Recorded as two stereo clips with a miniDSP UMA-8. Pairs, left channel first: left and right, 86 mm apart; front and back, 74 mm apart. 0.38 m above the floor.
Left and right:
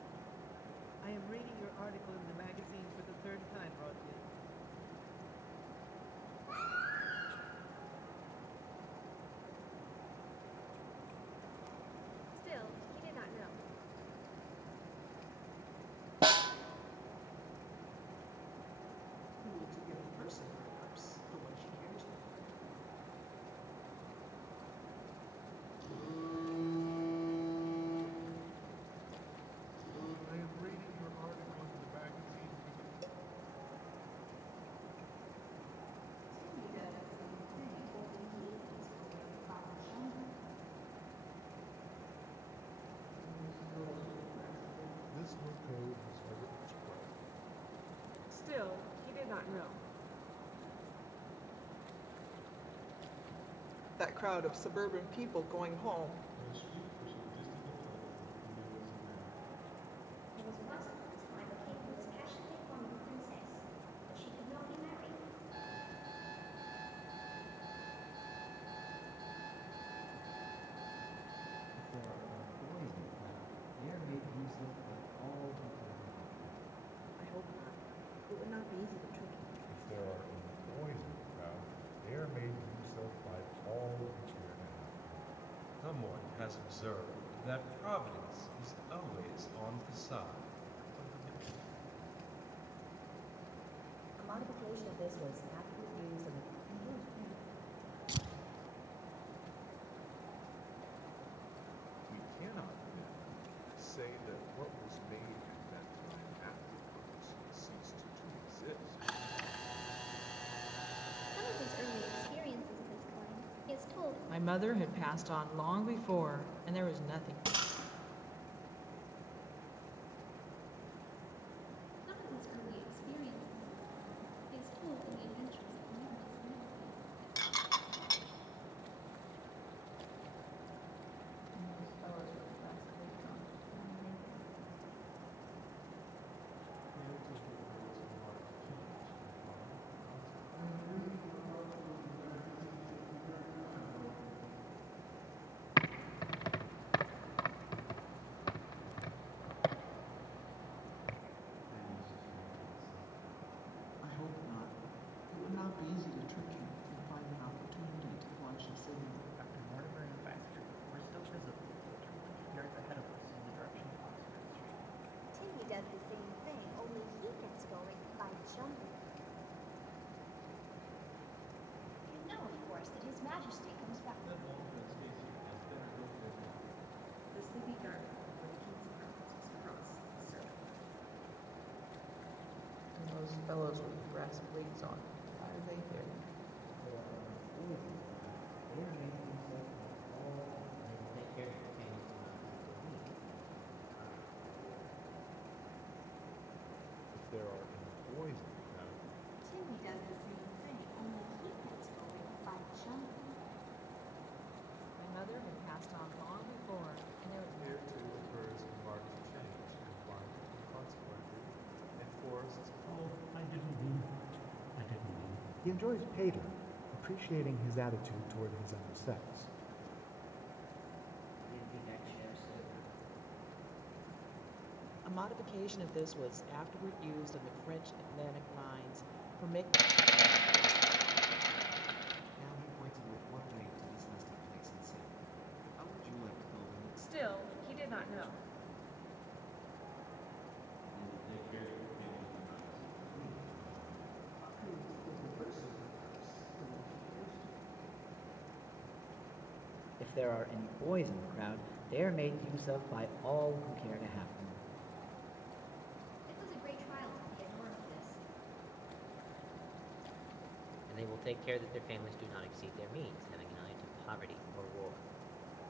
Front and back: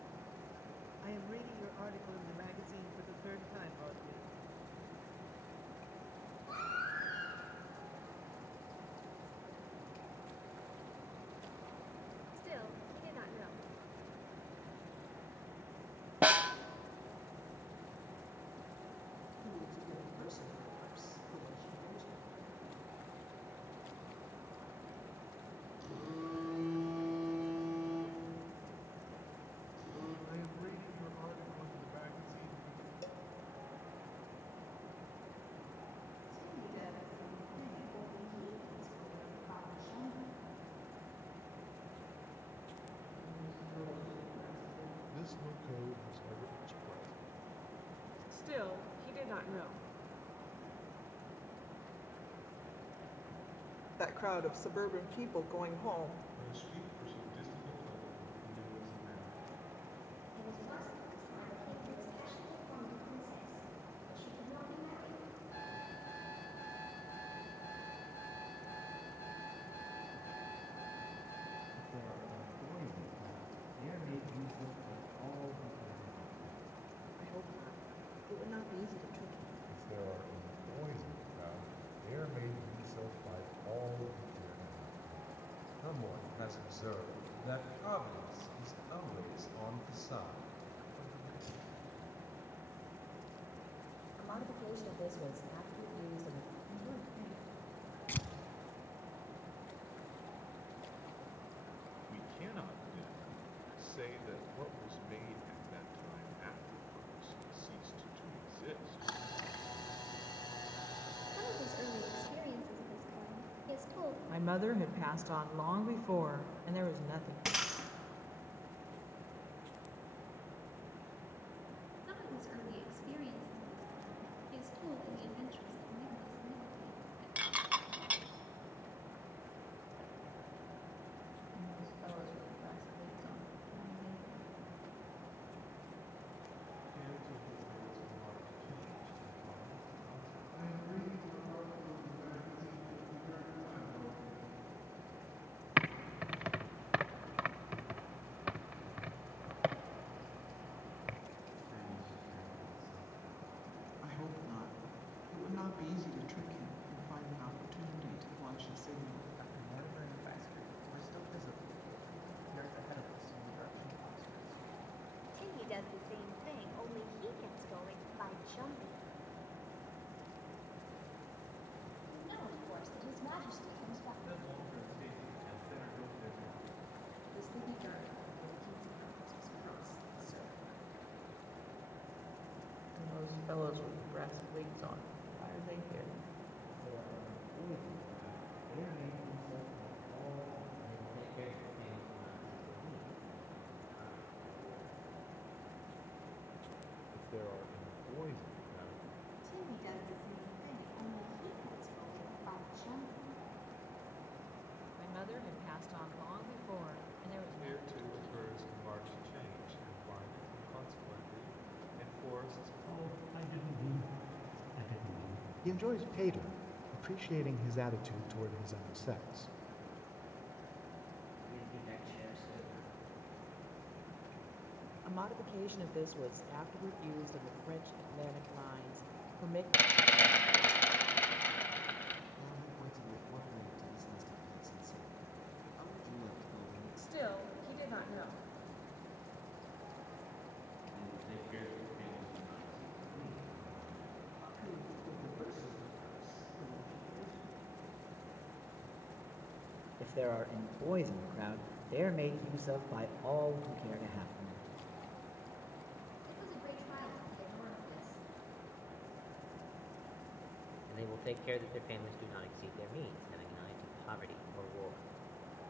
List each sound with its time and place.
1.0 s a man speaking: 150° left, 1.0 m
6.5 s a baby crying: 30° left, 5.5 m
12.4 s a woman speaking: 145° left, 1.4 m
16.2 s a snare drum: 110° right, 0.6 m
19.4 s a woman speaking: straight ahead, 4 m
25.8 s a phone buzzing: 105° left, 5 m
30.3 s a man speaking: 30° right, 1.7 m
33.0 s a cowbell: 45° right, 0.7 m
36.3 s a woman speaking: 30° right, 4 m
43.2 s a woman speaking: 5° right, 8 m
45.1 s a man speaking: 80° left, 1.1 m
48.3 s a woman speaking: 120° right, 1.2 m
54.0 s a woman speaking: 10° right, 1.0 m
56.4 s a man speaking: 80° right, 5 m
60.4 s a man speaking: 5° right, 8 m
65.5 s an alarm clock: 50° right, 10 m
71.8 s a man speaking: 60° left, 2.5 m
77.2 s a woman speaking: 120° right, 1.5 m
79.7 s a man speaking: 145° left, 1.9 m
85.8 s a man speaking: straight ahead, 2 m
91.4 s tearing paper: 20° left, 5.5 m
94.2 s a woman speaking: 35° right, 1.4 m
96.7 s a man speaking: 70° right, 5 m
98.1 s tearing paper: 65° right, 0.8 m
102.1 s a man speaking: 115° left, 1.1 m
109.0 s a camera shutter: 10° left, 1.7 m
111.4 s a woman speaking: 165° left, 1.3 m
114.3 s a woman speaking: straight behind, 1.0 m
117.5 s breaking glass: 100° right, 1.6 m
122.1 s a woman speaking: 95° left, 5 m
127.4 s dishes clattering: 115° left, 0.7 m
131.5 s a woman speaking: 115° left, 1.9 m
136.9 s a man speaking: 75° left, 3 m
140.5 s a man speaking: 55° right, 8 m
145.8 s typing on a keyboard: 110° left, 0.6 m
151.7 s a man speaking: 100° left, 5 m
154.0 s a woman speaking: 95° left, 3.5 m
159.4 s a man speaking: 25° right, 2.5 m
165.3 s a woman speaking: 65° right, 1.4 m
172.1 s a woman speaking: straight ahead, 3 m
174.2 s a man speaking: 60° right, 6.5 m
177.3 s a woman speaking: 20° right, 5 m
182.9 s a woman speaking: 125° right, 1.7 m
186.7 s a man speaking: 70° left, 6 m
190.8 s a man speaking: 55° left, 4 m
197.1 s a man speaking: 25° left, 0.8 m
199.4 s a woman speaking: 40° left, 3.5 m
205.0 s a woman speaking: 110° left, 1.0 m
207.6 s a man speaking: 115° right, 1.9 m
212.9 s a man speaking: 45° left, 3.5 m
215.6 s a man speaking: 70° left, 0.9 m
221.4 s a man speaking: 80° left, 5.5 m
225.1 s a woman speaking: 165° left, 0.9 m
229.7 s a rattle: 60° left, 1.1 m
232.4 s a man speaking: 10° left, 3 m
237.0 s a woman speaking: 10° left, 1.9 m
240.9 s a man speaking: 100° left, 3.5 m
244.6 s a woman speaking: 40° left, 4 m
250.0 s a man speaking: 150° left, 1.1 m
256.3 s a woman speaking: 40° left, 4.5 m
260.9 s a man speaking: straight ahead, 0.9 m